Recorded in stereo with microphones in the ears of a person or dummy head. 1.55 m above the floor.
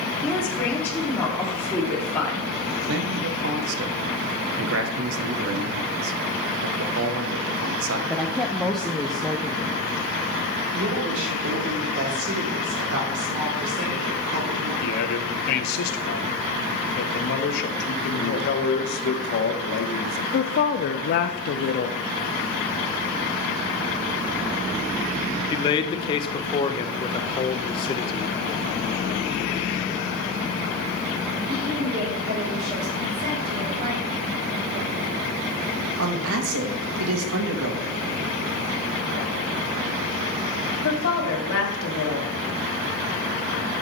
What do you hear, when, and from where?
0.2 s a woman speaking: 15° left (ahead or behind), 3 m
2.8 s a man speaking: 75° right (ahead or behind), 1.3 m
8.1 s a woman speaking: centre (ahead or behind), 0.8 m
10.7 s a woman speaking: 65° right (ahead or behind), 3.5 m
14.8 s a man speaking: 55° left (ahead or behind), 1.6 m
18.1 s a man speaking: 60° left (ahead or behind), 1.6 m
20.3 s a woman speaking: 55° left (ahead or behind), 0.6 m
25.5 s a man speaking: 30° left (ahead or behind), 0.9 m
31.5 s a woman speaking: 45° right (ahead or behind), 4 m
36.0 s a man speaking: 75° right (ahead or behind), 1.8 m
40.8 s a woman speaking: 75° left (ahead or behind), 2.5 m